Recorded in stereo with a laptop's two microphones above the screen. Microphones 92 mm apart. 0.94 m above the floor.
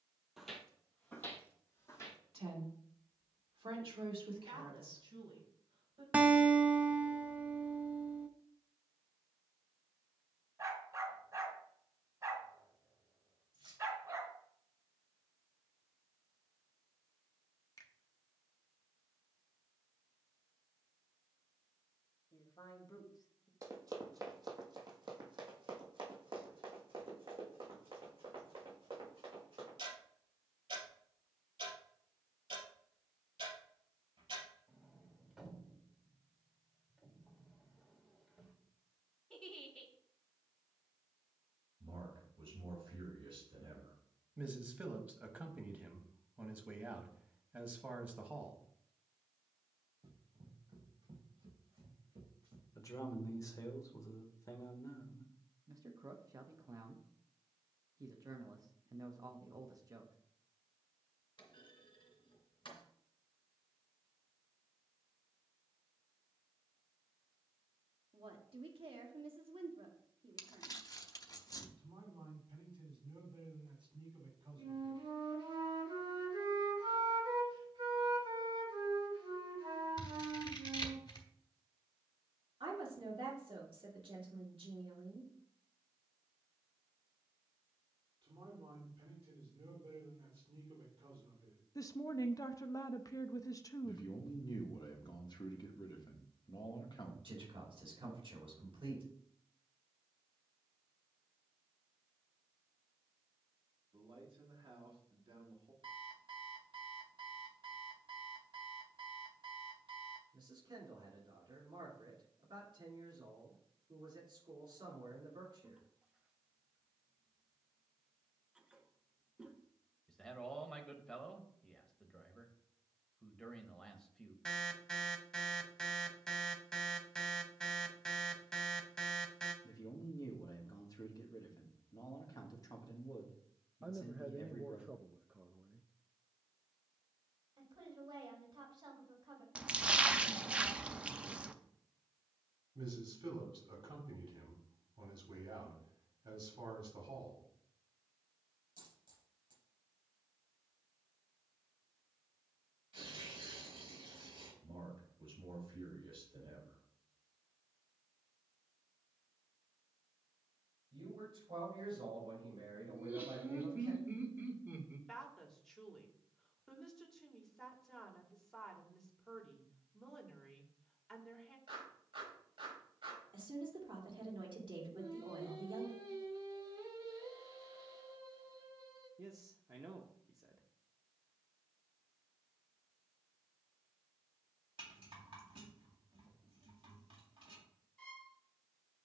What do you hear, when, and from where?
0.4 s footsteps: centre (ahead or behind), 1.4 m; by 2.2 s 35° left (ahead or behind), 2.5 m
2.3 s a woman speaking: 80° right, 2.5 m
4.5 s a woman speaking: 70° right (ahead or behind), 4.5 m
6.1 s a guitar: 15° right (ahead or behind), 0.7 m
10.6 s a dog barking: 35° right (ahead or behind), 2.0 m
13.5 s keys jangling: 80° right, 3.5 m
17.8 s a finger snap: 40° left (ahead or behind), 1.0 m
22.3 s a woman speaking: 45° left (ahead or behind), 1.4 m
23.6 s running footsteps: 40° right (ahead or behind), 1.7 m; by 29.7 s 75° right (ahead or behind), 4 m
29.8 s ticking: 70° right (ahead or behind), 3 m
34.7 s a sliding door: 5° right (ahead or behind), 1.8 m
39.3 s a giggle: 10° left (ahead or behind), 1.6 m
41.8 s a man speaking: 80° right, 4 m
44.4 s a man speaking: 20° right (ahead or behind), 0.8 m
50.0 s running footsteps: 65° right (ahead or behind), 2.5 m; by 52.6 s 75° right (ahead or behind), 4 m
52.8 s a man speaking: 40° left (ahead or behind), 1.1 m
55.7 s a man speaking: 40° right (ahead or behind), 1.0 m
61.4 s a clunk: 70° left (ahead or behind), 2 m
68.1 s a woman speaking: 75° right (ahead or behind), 1.5 m
70.4 s crumpling: 40° left (ahead or behind), 0.7 m
71.8 s a man speaking: 70° right (ahead or behind), 3.5 m
74.6 s a flute: 75° right (ahead or behind), 4 m
80.0 s scissors: 55° left (ahead or behind), 0.9 m
82.6 s a woman speaking: 70° right (ahead or behind), 2.5 m
88.2 s a man speaking: 85° right, 2.5 m
91.8 s a woman speaking: 40° left (ahead or behind), 0.6 m
93.8 s a man speaking: 55° left (ahead or behind), 1.3 m
97.2 s a man speaking: 75° right (ahead or behind), 4.5 m
103.9 s a man speaking: 70° right (ahead or behind), 2.5 m
105.8 s an alarm clock: 65° right (ahead or behind), 1.3 m
110.3 s a man speaking: 60° right (ahead or behind), 3 m
115.6 s a toilet flushing: 10° right (ahead or behind), 1.1 m
120.1 s a man speaking: 5° left (ahead or behind), 0.7 m
124.5 s an alarm: 5° left (ahead or behind), 0.8 m
129.6 s a man speaking: 45° left (ahead or behind), 1.5 m
133.8 s a man speaking: 10° right (ahead or behind), 0.5 m
137.6 s a woman speaking: 60° right (ahead or behind), 2.5 m
139.6 s a splash: 15° right (ahead or behind), 0.6 m
142.8 s a man speaking: 70° right (ahead or behind), 2.5 m
148.8 s a dropped coin: 65° right (ahead or behind), 2.5 m
152.9 s tearing paper: 85° right, 3 m
154.6 s a man speaking: 85° right, 4 m
160.9 s a man speaking: 80° right, 4.5 m
162.9 s laughter: 25° right (ahead or behind), 1.7 m
165.1 s a woman speaking: 5° left (ahead or behind), 1.8 m
171.7 s a clap: 80° right, 4.5 m
173.3 s a woman speaking: 60° right (ahead or behind), 2.5 m
174.9 s singing: 55° right (ahead or behind), 2 m
179.2 s a man speaking: 40° right (ahead or behind), 0.5 m
184.8 s a rattle: 70° right (ahead or behind), 2 m
188.0 s a violin: 15° left (ahead or behind), 1.0 m